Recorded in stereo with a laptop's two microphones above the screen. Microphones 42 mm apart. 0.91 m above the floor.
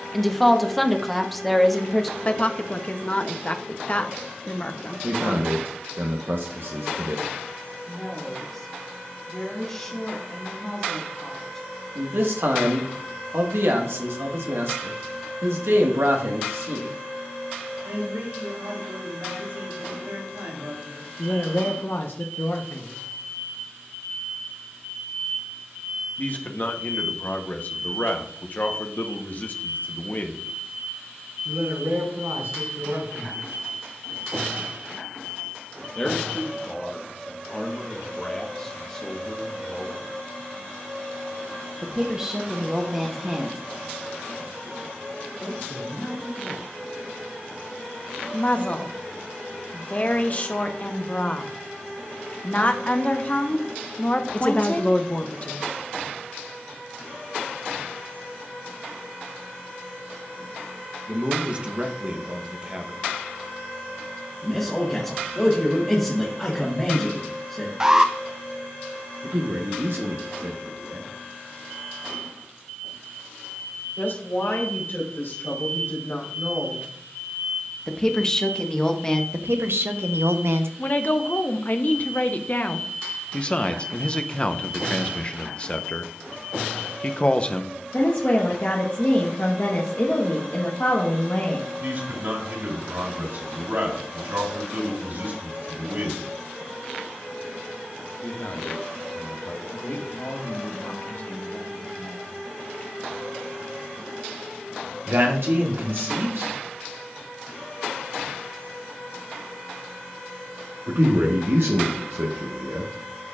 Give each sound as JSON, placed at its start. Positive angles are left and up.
{"t": 0.1, "sound": "a woman speaking", "side_deg": 5, "distance_m": 1.0}
{"t": 2.2, "sound": "a woman speaking", "side_deg": 30, "distance_m": 0.6}
{"t": 5.0, "sound": "a man speaking", "side_deg": -60, "distance_m": 0.9}
{"t": 7.9, "sound": "a woman speaking", "side_deg": 20, "distance_m": 1.7}
{"t": 11.9, "sound": "a man speaking", "side_deg": -70, "distance_m": 1.4}
{"t": 17.8, "sound": "a man speaking", "side_deg": -70, "distance_m": 3.5}
{"t": 21.2, "sound": "a man speaking", "side_deg": 60, "distance_m": 0.9}
{"t": 26.2, "sound": "a man speaking", "side_deg": 45, "distance_m": 0.9}
{"t": 31.4, "sound": "a man speaking", "side_deg": -60, "distance_m": 4.0}
{"t": 36.0, "sound": "a man speaking", "side_deg": 15, "distance_m": 1.0}
{"t": 41.8, "sound": "a woman speaking", "side_deg": -20, "distance_m": 0.8}
{"t": 45.4, "sound": "a man speaking", "side_deg": 55, "distance_m": 4.0}
{"t": 48.3, "sound": "a woman speaking", "side_deg": 35, "distance_m": 0.7}
{"t": 54.3, "sound": "a woman speaking", "side_deg": 30, "distance_m": 0.8}
{"t": 61.1, "sound": "a man speaking", "side_deg": -30, "distance_m": 0.9}
{"t": 64.4, "sound": "a man speaking", "side_deg": 10, "distance_m": 1.4}
{"t": 67.8, "sound": "an alarm", "side_deg": -15, "distance_m": 0.7}
{"t": 69.2, "sound": "a man speaking", "side_deg": -70, "distance_m": 1.0}
{"t": 74.0, "sound": "a woman speaking", "side_deg": 65, "distance_m": 4.0}
{"t": 77.9, "sound": "a woman speaking", "side_deg": 20, "distance_m": 1.1}
{"t": 79.3, "sound": "a woman speaking", "side_deg": -70, "distance_m": 0.8}
{"t": 80.8, "sound": "a woman speaking", "side_deg": 45, "distance_m": 0.6}
{"t": 83.3, "sound": "a man speaking", "side_deg": 30, "distance_m": 0.8}
{"t": 87.9, "sound": "a woman speaking", "side_deg": 50, "distance_m": 1.1}
{"t": 91.8, "sound": "a man speaking", "side_deg": -50, "distance_m": 3.0}
{"t": 98.2, "sound": "a man speaking", "side_deg": 60, "distance_m": 1.6}
{"t": 99.7, "sound": "a man speaking", "side_deg": 70, "distance_m": 3.0}
{"t": 105.0, "sound": "a man speaking", "side_deg": -65, "distance_m": 1.8}
{"t": 110.9, "sound": "a man speaking", "side_deg": -80, "distance_m": 1.3}